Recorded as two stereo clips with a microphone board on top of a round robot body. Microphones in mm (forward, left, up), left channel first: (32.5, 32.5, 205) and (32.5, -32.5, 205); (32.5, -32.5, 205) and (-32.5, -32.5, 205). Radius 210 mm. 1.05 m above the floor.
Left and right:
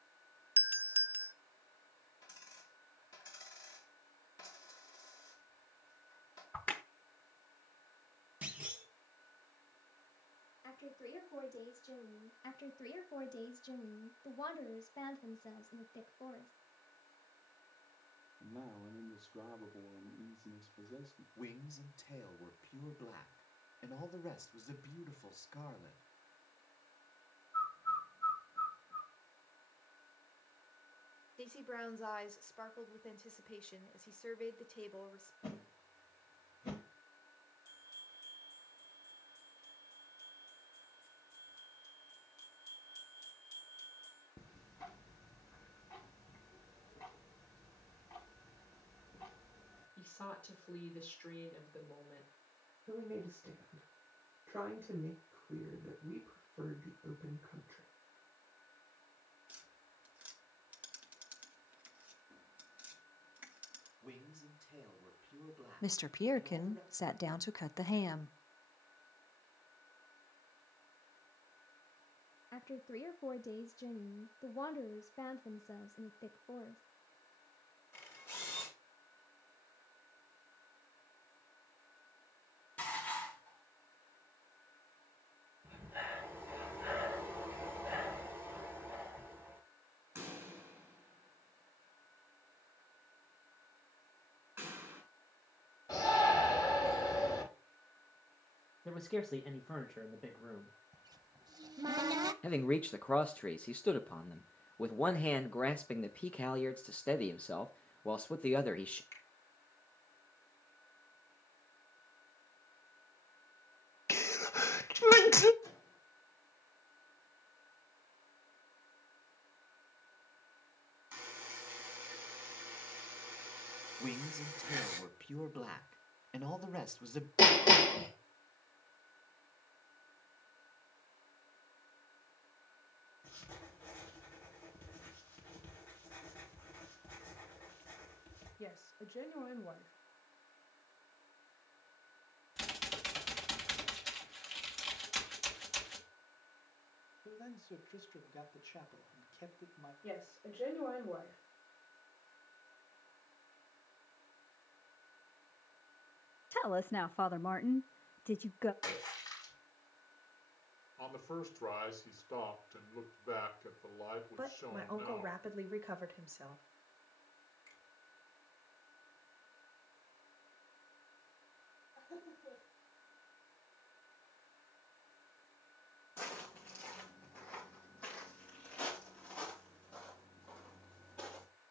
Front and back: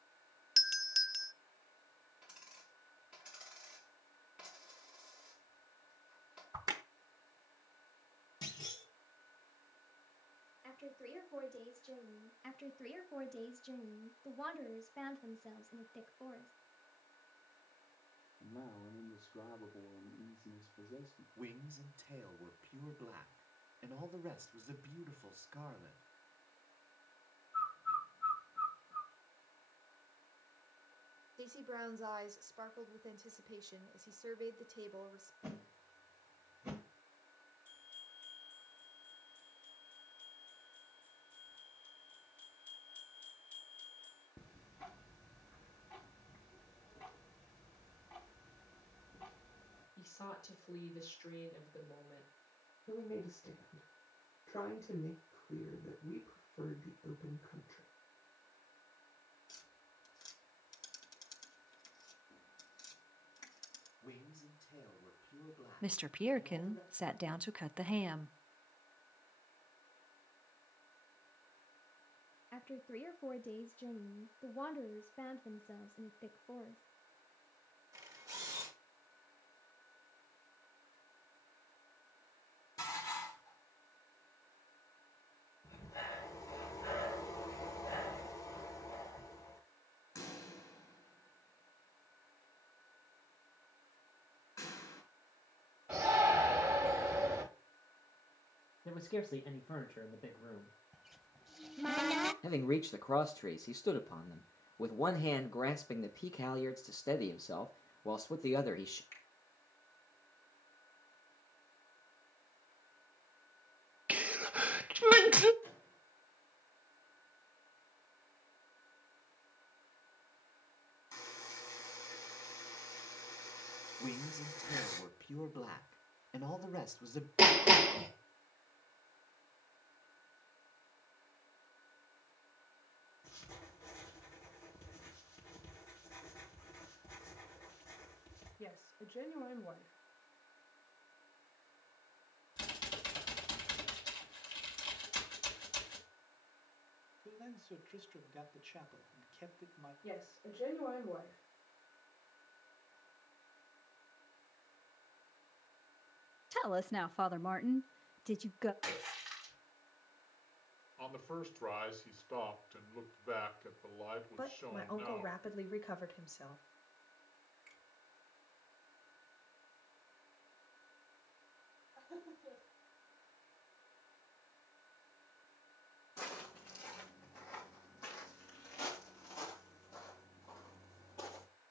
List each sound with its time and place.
0.6 s a doorbell: 95° right, 0.5 m
2.2 s a dropped coin: 105° left, 4 m
6.5 s a crack: 155° left, 0.9 m
8.4 s a clunk: 20° right, 1.2 m
10.6 s a woman speaking: 80° left, 3.5 m
12.4 s a woman speaking: 85° left, 1.1 m
18.4 s a man speaking: 5° left, 1.3 m
21.4 s a man speaking: 125° left, 1.3 m
27.5 s a bird: 65° left, 1.5 m
31.4 s a woman speaking: 165° left, 0.9 m
35.4 s a whoosh: 120° left, 1.2 m
37.6 s a bell: 60° left, 2 m
44.4 s ticking: 55° left, 0.9 m
50.0 s a woman speaking: 25° left, 3 m
52.9 s a woman speaking: 35° right, 4.5 m
59.5 s tapping: 25° right, 0.9 m
64.0 s a man speaking: 15° right, 7.5 m
65.8 s a woman speaking: 110° left, 0.5 m
72.5 s a woman speaking: 60° left, 0.6 m
77.9 s a camera shutter: 145° left, 1.6 m
82.8 s dishes clattering: 25° left, 3 m
85.6 s breathing: 35° right, 7 m
90.2 s a pop: 30° right, 6 m
95.9 s a shout: 110° left, 5.5 m
98.8 s a man speaking: 10° left, 1.1 m
100.9 s a cupboard door: 90° right, 0.7 m
102.4 s a man speaking: 25° left, 0.7 m
109.1 s a finger snap: 45° left, 3 m
114.1 s a sneeze: 120° left, 0.6 m
115.6 s a microwave: 60° left, 3 m
121.1 s a buzzer: 25° right, 5.5 m
124.0 s a man speaking: 15° left, 1.2 m
127.4 s hammering: 110° left, 1.5 m
133.2 s writing: 30° left, 3.5 m
138.6 s a woman speaking: 50° left, 1.2 m
142.6 s typing on a keyboard: straight ahead, 1.2 m
147.2 s a man speaking: 100° left, 1.7 m
150.0 s a woman speaking: 20° left, 3.5 m
156.5 s a woman speaking: 85° left, 0.5 m
158.8 s a splash: 95° left, 4.5 m
161.0 s a man speaking: 75° left, 2.5 m
164.4 s a woman speaking: 40° right, 1.3 m
167.7 s a finger snap: 100° left, 4 m
172.0 s laughter: 95° left, 2.5 m
176.2 s footsteps: 40° left, 2 m; by 181.4 s 15° left, 5 m